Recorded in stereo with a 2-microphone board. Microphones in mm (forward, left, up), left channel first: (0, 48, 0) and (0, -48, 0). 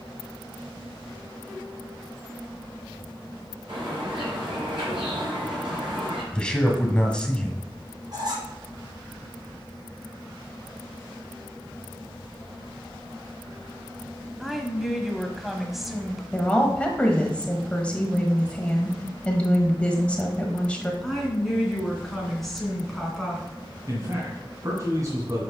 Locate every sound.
3.7 s a bird: 65° right (ahead or behind), 4.5 m
6.3 s a man speaking: 10° left (ahead or behind), 1.4 m
8.1 s a squeak: 45° right (ahead or behind), 3.5 m
14.4 s a woman speaking: centre (ahead or behind), 1.2 m
16.3 s a woman speaking: 15° left (ahead or behind), 1.4 m
21.0 s a woman speaking: 5° left (ahead or behind), 2.5 m
23.9 s a man speaking: 35° right (ahead or behind), 2.5 m